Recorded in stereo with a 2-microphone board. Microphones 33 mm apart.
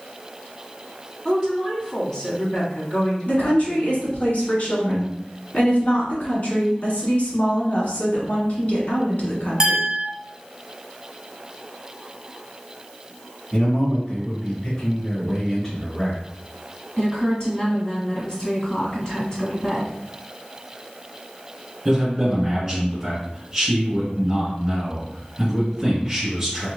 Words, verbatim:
Oh, delightful, said Rebecca, going to... The country is the place for children, and if not the country, a city small enough so that one can get out into the country. In a moment, they would be picking their way into the wreck. It occurred to none of them that it was three o'clock and time to go to bed. It had been imagined that she would not know and would think she was trapped.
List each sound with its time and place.
1.2 s a woman speaking: 25° left (ahead or behind), 1.8 m
3.3 s a woman speaking: 55° left (ahead or behind), 1.6 m
9.6 s a clink: 15° right (ahead or behind), 1.2 m
13.5 s a man speaking: 20° left (ahead or behind), 2 m
17.0 s a woman speaking: 30° left (ahead or behind), 1.6 m
21.9 s a man speaking: 5° right (ahead or behind), 1.6 m